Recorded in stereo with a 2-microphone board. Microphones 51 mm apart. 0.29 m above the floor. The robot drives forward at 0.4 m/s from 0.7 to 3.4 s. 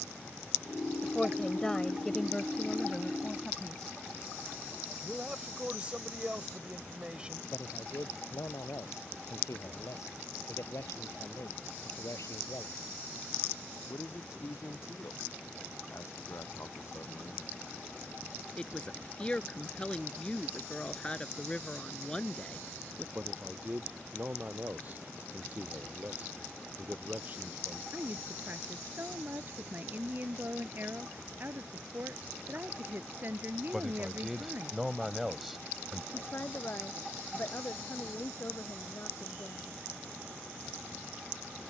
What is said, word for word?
The fourth hen died, giving birth to a litter of four puppies. You'll have to go to somebody else for the information. But if I did, no man else can see her alone. To get west from Kamloops as to where she is dwelling. What is its even feel? asked the grasshopper suddenly. It was a fear-compelling view the girl had of the river on one day. With but if I did, no man else can see her alone. To get refuge from... I used to practice so much with my Indian bow and arrow out at the fort that I could hit center nearly every did, time. No man else. He tried to rise, but others coming leaped over him and knocked him down.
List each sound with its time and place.
1.0 s a woman speaking: 15° left (ahead or behind); by 4.0 s 10° left (ahead or behind)
5.0 s a man speaking: 20° right (ahead or behind)
7.5 s a man speaking: 75° left (ahead or behind)
13.9 s a man speaking: 65° left (ahead or behind)
18.6 s a woman speaking: 20° left (ahead or behind)
23.1 s a man speaking: 35° right (ahead or behind)
27.9 s a woman speaking: 40° right (ahead or behind)
33.7 s a man speaking: 5° right (ahead or behind)
36.1 s a woman speaking: 50° left (ahead or behind)